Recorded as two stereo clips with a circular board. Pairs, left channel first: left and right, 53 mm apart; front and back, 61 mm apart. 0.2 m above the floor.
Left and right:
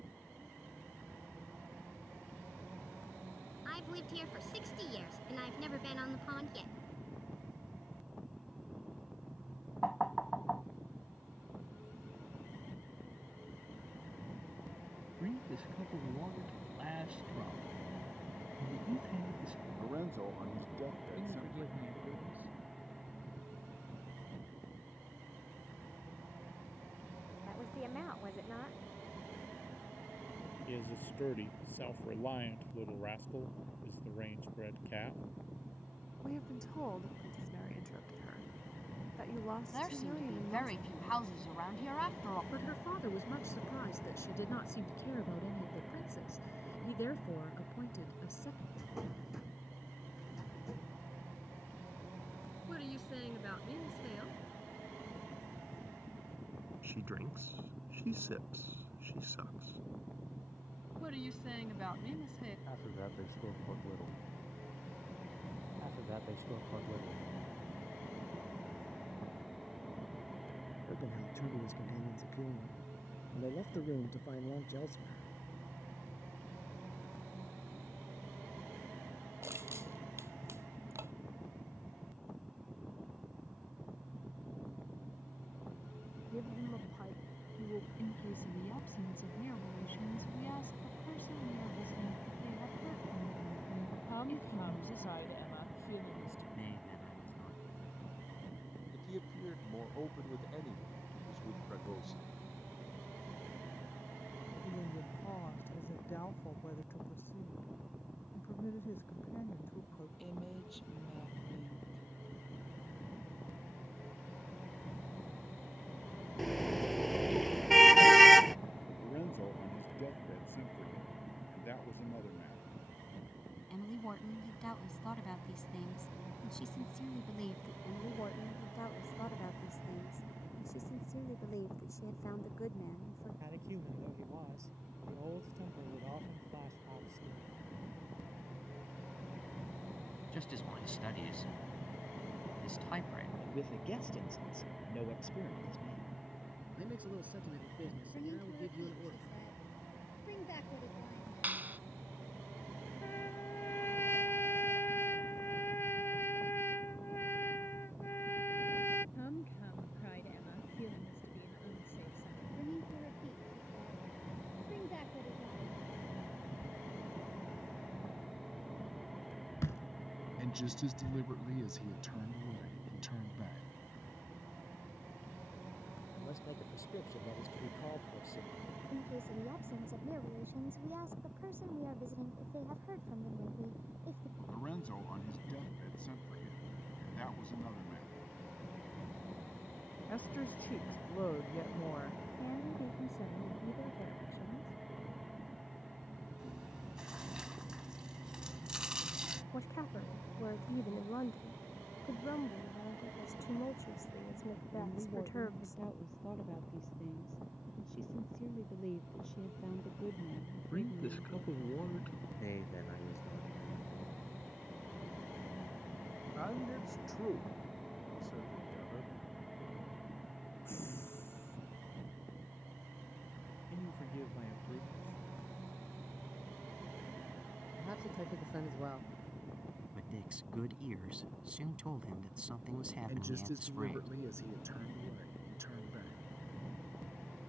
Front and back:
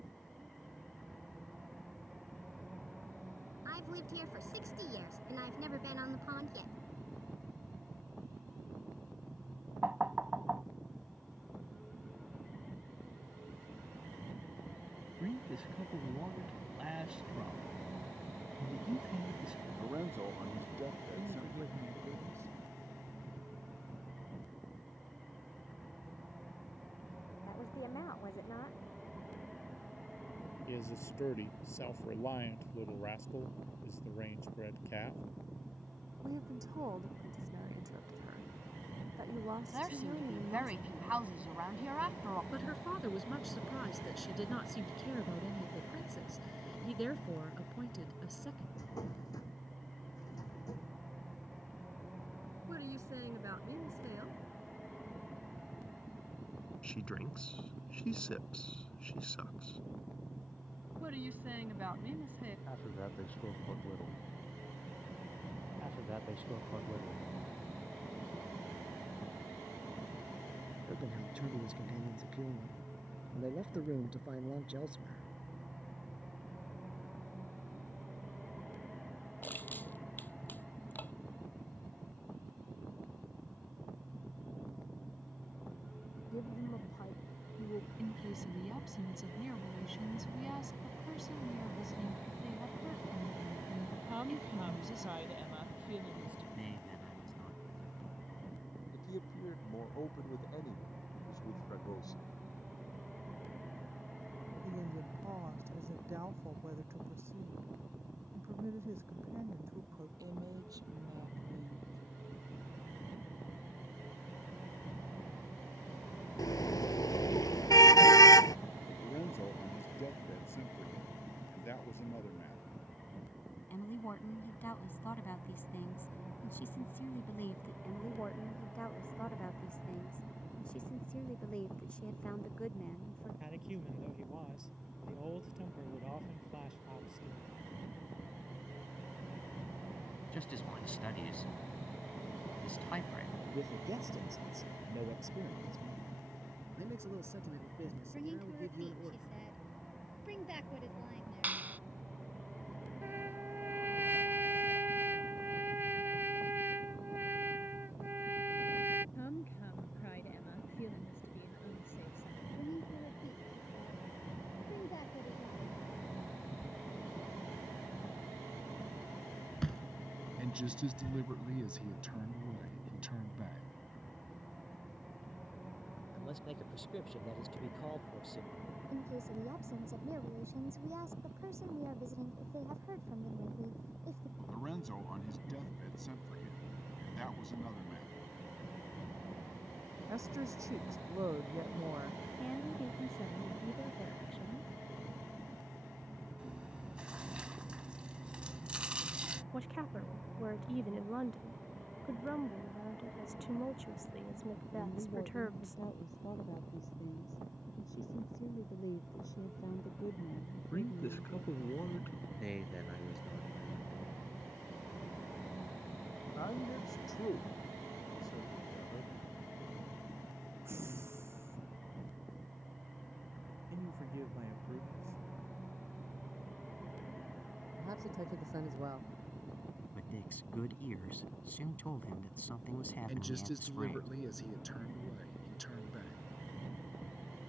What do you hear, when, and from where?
3.6 s a woman speaking: straight behind
9.8 s knocking: 160° left
15.2 s a man speaking: 125° right
19.7 s a man speaking: 130° right
21.2 s a man speaking: 145° right
27.5 s a woman speaking: straight ahead
30.7 s a man speaking: 40° left
36.2 s a woman speaking: 170° left
39.7 s a woman speaking: 145° left
42.5 s a woman speaking: 90° left
48.8 s a drawer: 5° right
52.7 s a woman speaking: 175° right
56.8 s a man speaking: 70° right
61.0 s a woman speaking: 150° right
62.7 s a man speaking: 65° left
65.8 s a man speaking: 115° right
70.9 s a man speaking: 110° left
79.4 s crushing: 55° right
86.3 s a woman speaking: 5° right
88.0 s a woman speaking: 100° left
94.1 s a woman speaking: 115° left
96.5 s a man speaking: 85° left
98.9 s a man speaking: straight ahead
104.6 s a woman speaking: 135° left
110.2 s a woman speaking: straight behind
116.4 s a car horn: straight ahead
118.9 s a man speaking: 45° left
123.7 s a woman speaking: 20° left
127.8 s a woman speaking: 75° left
133.4 s a man speaking: 100° right
140.3 s a man speaking: 45° left
143.4 s a man speaking: 160° left
146.8 s a man speaking: 145° right
148.1 s a woman speaking: 105° left
151.4 s a clap: 130° right
153.0 s a trumpet: 130° left
159.2 s a woman speaking: 50° left
162.6 s a woman speaking: 15° left
166.6 s a thud: 80° left
170.4 s a man speaking: 150° right
176.1 s a man speaking: 85° left
178.9 s a woman speaking: 135° right
184.4 s a man speaking: 85° left
190.1 s a woman speaking: 150° left
192.4 s a woman speaking: 85° left
196.4 s chewing: 140° right
199.5 s a woman speaking: 95° left
204.8 s a woman speaking: 10° left
210.7 s a man speaking: 35° left
212.4 s a man speaking: 95° left
216.3 s a man speaking: straight ahead
220.7 s laughter: 135° left
223.7 s a man speaking: 140° left
227.8 s a man speaking: 160° right
229.9 s a man speaking: 35° right
233.1 s a man speaking: 85° right